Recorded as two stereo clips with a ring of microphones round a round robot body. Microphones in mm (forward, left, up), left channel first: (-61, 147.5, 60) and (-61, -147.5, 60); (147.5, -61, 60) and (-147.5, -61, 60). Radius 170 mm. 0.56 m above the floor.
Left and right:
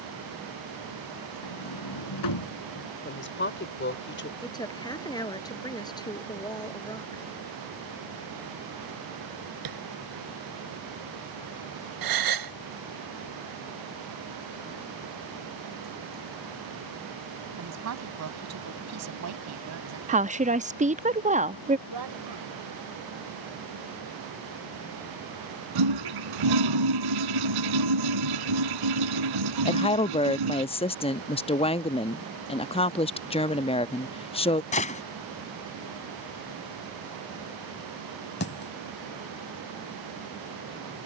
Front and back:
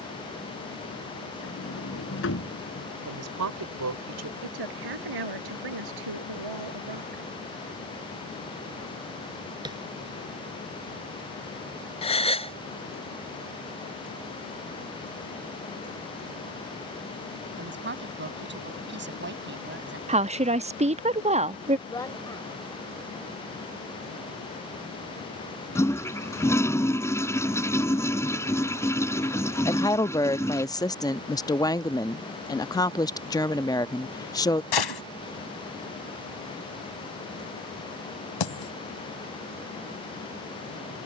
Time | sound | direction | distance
1.4 | a sliding door | 55° left | ?
3.0 | a woman speaking | 140° left | ?
4.4 | a woman speaking | 165° left | ?
9.7 | tapping | 105° right | ?
12.0 | a gasp | 70° right | ?
17.6 | a woman speaking | 125° right | ?
20.1 | a woman speaking | 130° right | ?
21.9 | a woman speaking | 80° right | ?
25.8 | a toilet flushing | 80° right | ?
29.6 | a woman speaking | 55° left | ?
34.7 | a gunshot | 20° left | ?
38.4 | a dropped coin | 30° left | ?